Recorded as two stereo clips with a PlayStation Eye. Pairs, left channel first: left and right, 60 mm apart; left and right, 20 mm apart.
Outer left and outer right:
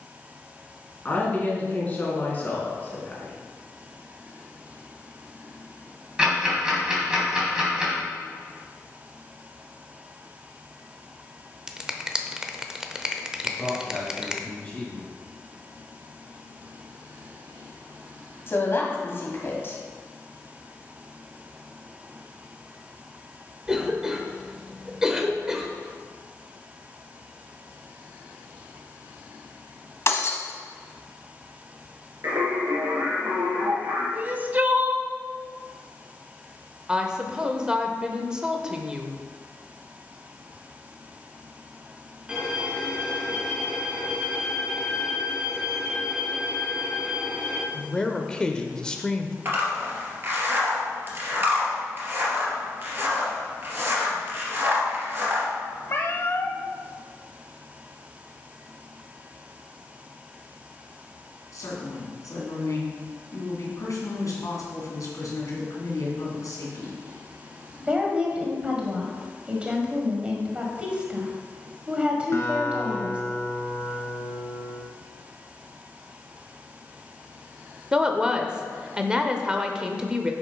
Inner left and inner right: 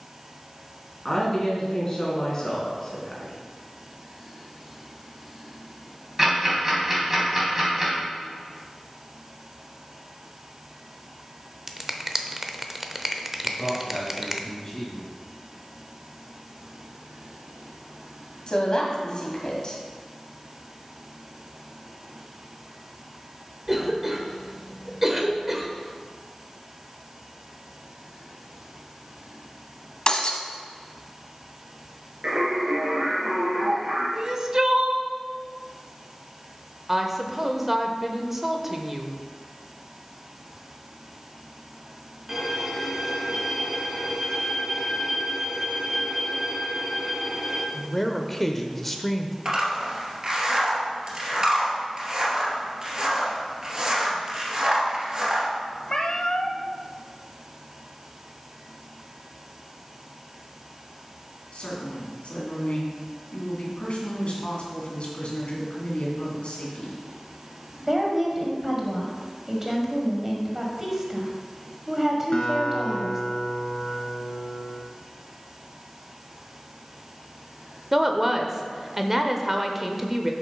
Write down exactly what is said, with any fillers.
"I begin to think so myself," said Harry. The broadcaster is an achievement. So that's the secret. I suppose I've been insulting you. On rare occasions, a strange... Certainly, said Lorraine. You will be personally responsible for this prisoner to the Committee of Public Safety. There lived in Padua a gentleman named Battista, who had two fair daughters. So it was, and that is how I came to be written.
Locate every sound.
1.1 s a woman speaking: 25° left (ahead or behind), 3.5 m
6.2 s ticking: 15° right (ahead or behind), 3 m
11.7 s a finger snap: 10° right (ahead or behind), 0.7 m
13.4 s a man speaking: 25° left (ahead or behind), 2 m
18.5 s a woman speaking: 40° left (ahead or behind), 2 m
23.7 s a cough: 10° right (ahead or behind), 1.0 m
30.1 s breaking glass: 50° left (ahead or behind), 1.1 m
32.2 s singing: 50° right (ahead or behind), 3 m
34.1 s crying: 30° right (ahead or behind), 0.7 m
36.9 s a woman speaking: 15° right (ahead or behind), 0.9 m
42.3 s a violin: 15° right (ahead or behind), 1.9 m
47.7 s a man speaking: 15° left (ahead or behind), 0.8 m
49.5 s a zipper: 40° right (ahead or behind), 2.5 m
55.9 s a cat meowing: 45° left (ahead or behind), 1.1 m
61.5 s a woman speaking: 65° left (ahead or behind), 2.5 m
67.8 s a woman speaking: 20° right (ahead or behind), 1.7 m
72.3 s a guitar: 50° left (ahead or behind), 1.7 m
77.9 s a woman speaking: 15° right (ahead or behind), 0.8 m